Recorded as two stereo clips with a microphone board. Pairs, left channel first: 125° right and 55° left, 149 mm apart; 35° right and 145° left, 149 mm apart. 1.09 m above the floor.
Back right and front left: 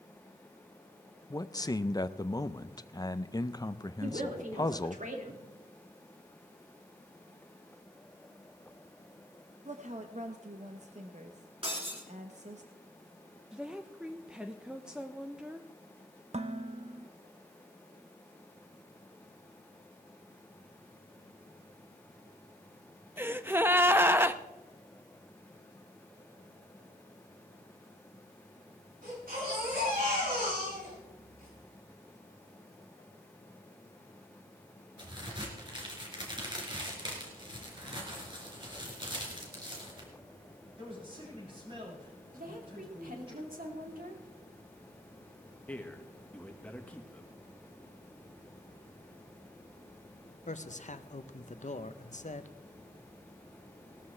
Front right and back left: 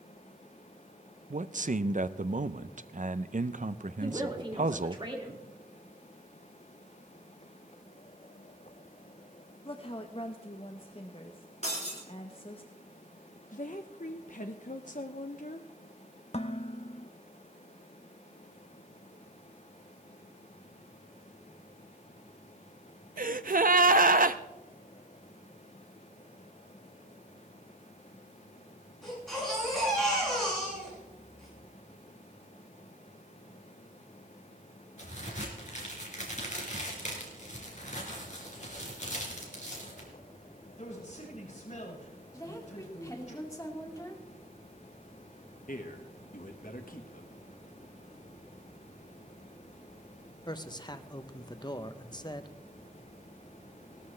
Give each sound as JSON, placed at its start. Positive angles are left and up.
{"t": 1.3, "sound": "a man speaking", "azimuth_deg": 170, "distance_m": 0.5}
{"t": 4.0, "sound": "a woman speaking", "azimuth_deg": 90, "distance_m": 2.5}
{"t": 9.7, "sound": "a woman speaking", "azimuth_deg": 15, "distance_m": 0.8}
{"t": 11.6, "sound": "breaking glass", "azimuth_deg": 5, "distance_m": 3.0}
{"t": 13.5, "sound": "a woman speaking", "azimuth_deg": -30, "distance_m": 0.6}
{"t": 16.3, "sound": "dishes clattering", "azimuth_deg": 10, "distance_m": 0.8}
{"t": 23.2, "sound": "a gasp", "azimuth_deg": 130, "distance_m": 0.5}
{"t": 29.0, "sound": "a baby crying", "azimuth_deg": 55, "distance_m": 8.0}
{"t": 35.0, "sound": "a crack", "azimuth_deg": 0, "distance_m": 3.0}
{"t": 40.8, "sound": "a man speaking", "azimuth_deg": 0, "distance_m": 6.5}
{"t": 42.3, "sound": "a woman speaking", "azimuth_deg": 35, "distance_m": 2.5}
{"t": 45.7, "sound": "a man speaking", "azimuth_deg": -45, "distance_m": 1.4}
{"t": 50.5, "sound": "a man speaking", "azimuth_deg": -95, "distance_m": 0.7}